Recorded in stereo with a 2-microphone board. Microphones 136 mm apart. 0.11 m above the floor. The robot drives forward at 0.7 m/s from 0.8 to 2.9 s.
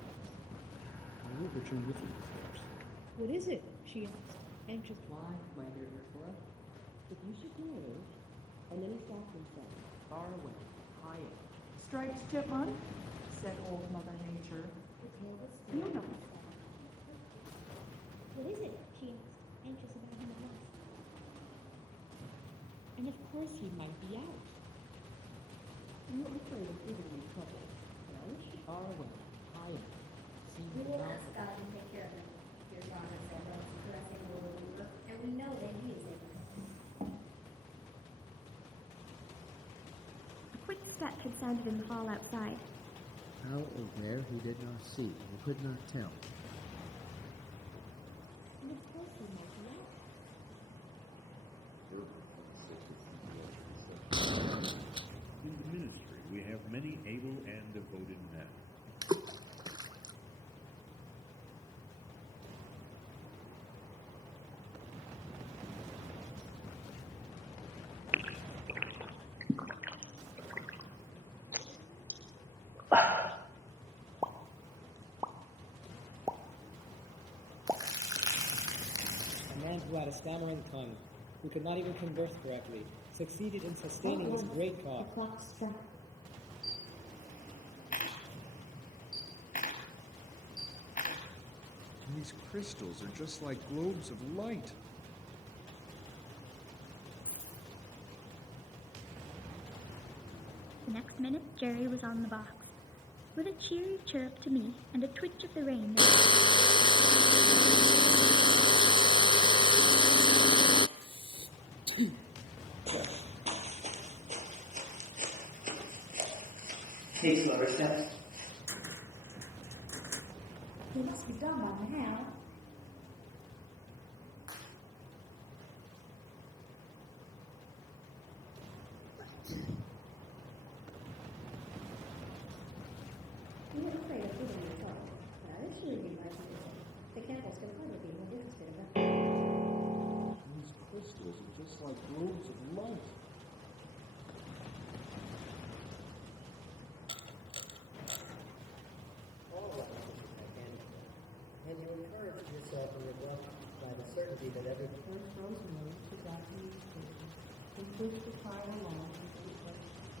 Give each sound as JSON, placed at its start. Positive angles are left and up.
{"t": 1.2, "sound": "a man speaking", "side_deg": 60, "distance_m": 3.0}
{"t": 3.2, "sound": "a woman speaking", "side_deg": -55, "distance_m": 2.0}
{"t": 5.1, "sound": "a man speaking", "side_deg": -5, "distance_m": 5.0}
{"t": 7.1, "sound": "a woman speaking", "side_deg": -40, "distance_m": 3.5}
{"t": 10.1, "sound": "a man speaking", "side_deg": -10, "distance_m": 5.5}
{"t": 11.8, "sound": "a woman speaking", "side_deg": 10, "distance_m": 5.5}
{"t": 15.0, "sound": "a woman speaking", "side_deg": 50, "distance_m": 5.5}
{"t": 18.4, "sound": "a woman speaking", "side_deg": -60, "distance_m": 2.5}
{"t": 23.0, "sound": "a woman speaking", "side_deg": -45, "distance_m": 3.0}
{"t": 26.1, "sound": "a woman speaking", "side_deg": 15, "distance_m": 4.5}
{"t": 28.7, "sound": "a man speaking", "side_deg": 30, "distance_m": 3.5}
{"t": 30.7, "sound": "a woman speaking", "side_deg": -75, "distance_m": 9.5}
{"t": 36.3, "sound": "a drawer", "side_deg": -55, "distance_m": 4.0}
{"t": 40.5, "sound": "a woman speaking", "side_deg": 10, "distance_m": 1.5}
{"t": 43.4, "sound": "a man speaking", "side_deg": 30, "distance_m": 1.3}
{"t": 48.6, "sound": "a woman speaking", "side_deg": 50, "distance_m": 2.5}
{"t": 51.9, "sound": "a man speaking", "side_deg": -65, "distance_m": 4.5}
{"t": 54.1, "sound": "a gunshot", "side_deg": -35, "distance_m": 0.9}
{"t": 55.4, "sound": "a man speaking", "side_deg": -15, "distance_m": 2.5}
{"t": 59.0, "sound": "a splash", "side_deg": -30, "distance_m": 0.9}
{"t": 68.1, "sound": "a gasp", "side_deg": -15, "distance_m": 1.7}
{"t": 74.2, "sound": "a pop", "side_deg": -25, "distance_m": 1.1}
{"t": 77.7, "sound": "a crack", "side_deg": -25, "distance_m": 8.0}
{"t": 79.5, "sound": "a man speaking", "side_deg": -55, "distance_m": 2.0}
{"t": 84.0, "sound": "a woman speaking", "side_deg": 70, "distance_m": 3.5}
{"t": 86.6, "sound": "a camera shutter", "side_deg": 80, "distance_m": 4.5}
{"t": 92.1, "sound": "a man speaking", "side_deg": 5, "distance_m": 1.5}
{"t": 97.2, "sound": "keys jangling", "side_deg": -10, "distance_m": 4.5}
{"t": 100.9, "sound": "a woman speaking", "side_deg": -10, "distance_m": 1.2}
{"t": 106.0, "sound": "a drill", "side_deg": 35, "distance_m": 0.5}
{"t": 111.0, "sound": "breathing", "side_deg": 45, "distance_m": 1.2}
{"t": 112.9, "sound": "footsteps", "side_deg": -45, "distance_m": 5.0}
{"t": 118.7, "sound": "a cupboard door", "side_deg": -15, "distance_m": 0.8}
{"t": 120.9, "sound": "a woman speaking", "side_deg": -75, "distance_m": 6.0}
{"t": 124.5, "sound": "a clap", "side_deg": -30, "distance_m": 6.0}
{"t": 129.2, "sound": "a sneeze", "side_deg": 25, "distance_m": 1.5}
{"t": 133.7, "sound": "a woman speaking", "side_deg": -70, "distance_m": 6.5}
{"t": 138.9, "sound": "a piano", "side_deg": -60, "distance_m": 1.3}
{"t": 140.4, "sound": "a man speaking", "side_deg": 35, "distance_m": 4.0}
{"t": 147.1, "sound": "a camera shutter", "side_deg": -40, "distance_m": 1.9}
{"t": 149.5, "sound": "a man speaking", "side_deg": 75, "distance_m": 9.5}
{"t": 155.1, "sound": "a woman speaking", "side_deg": -35, "distance_m": 7.5}